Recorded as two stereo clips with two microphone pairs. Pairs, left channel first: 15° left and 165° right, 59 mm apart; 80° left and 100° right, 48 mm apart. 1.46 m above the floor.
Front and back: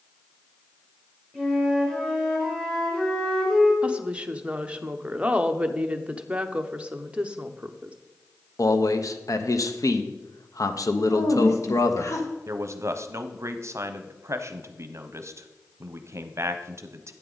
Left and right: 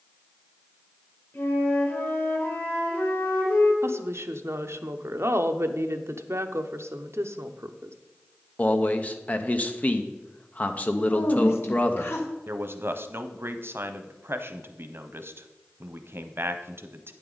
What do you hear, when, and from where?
1.3 s a flute: 90° left, 3 m
3.8 s a woman speaking: 90° right, 0.7 m
8.6 s a man speaking: 25° left, 0.8 m
11.1 s a woman speaking: 50° left, 1.5 m
12.5 s a man speaking: 130° right, 0.8 m